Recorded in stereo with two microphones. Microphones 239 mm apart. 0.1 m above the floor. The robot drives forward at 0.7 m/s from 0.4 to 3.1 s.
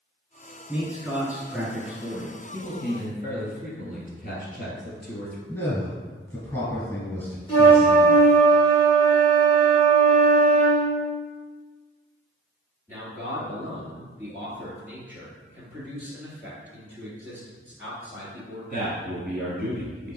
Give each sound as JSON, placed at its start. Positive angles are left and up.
{"t": 0.7, "sound": "a man speaking", "side_deg": -5, "distance_m": 1.3}
{"t": 2.5, "sound": "a man speaking", "side_deg": 40, "distance_m": 1.8}
{"t": 5.5, "sound": "a man speaking", "side_deg": 10, "distance_m": 1.5}
{"t": 7.5, "sound": "a flute", "side_deg": 25, "distance_m": 1.7}
{"t": 12.9, "sound": "a man speaking", "side_deg": -10, "distance_m": 1.7}
{"t": 18.7, "sound": "a man speaking", "side_deg": -40, "distance_m": 1.4}